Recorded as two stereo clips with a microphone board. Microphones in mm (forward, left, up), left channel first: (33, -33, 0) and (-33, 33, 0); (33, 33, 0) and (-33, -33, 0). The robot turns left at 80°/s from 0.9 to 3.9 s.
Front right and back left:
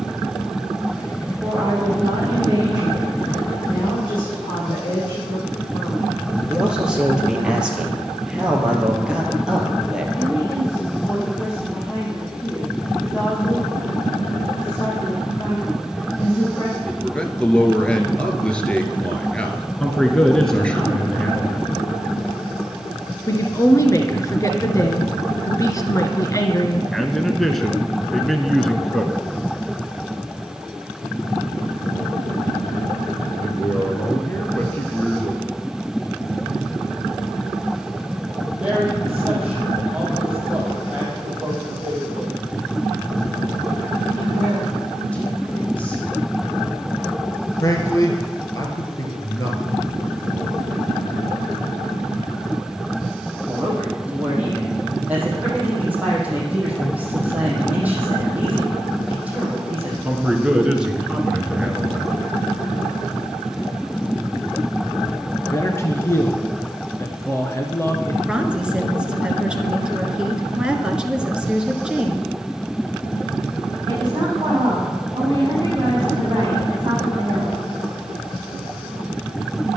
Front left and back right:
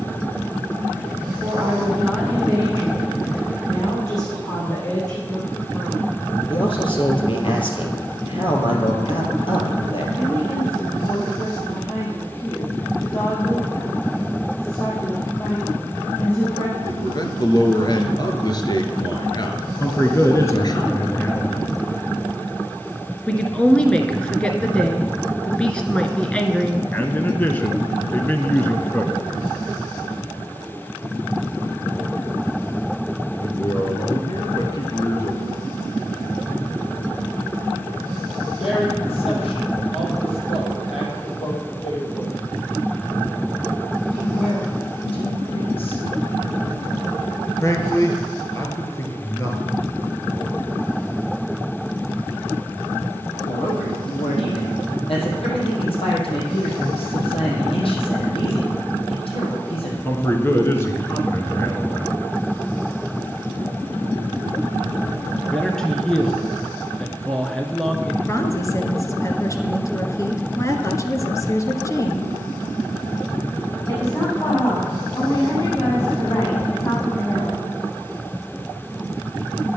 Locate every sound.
1.4 s a woman speaking: 165° right, 7 m; by 6.2 s 5° right, 7 m
6.5 s a man speaking: 55° left, 3 m
10.2 s a woman speaking: 15° left, 7 m
16.9 s a man speaking: 30° left, 1.6 m
19.8 s a man speaking: 35° left, 1.6 m
23.3 s a woman speaking: 25° right, 1.5 m
26.9 s a man speaking: 40° left, 1.1 m
33.3 s a man speaking: 15° left, 2.5 m
38.5 s a man speaking: 55° left, 5 m
44.1 s a woman speaking: 30° left, 5.5 m
47.6 s a man speaking: straight ahead, 2.5 m
53.5 s a man speaking: 60° left, 4.5 m
60.0 s a man speaking: 70° left, 1.7 m
65.5 s a man speaking: 30° right, 1.5 m
68.3 s a woman speaking: 65° left, 1.4 m
73.9 s a woman speaking: 95° left, 6.5 m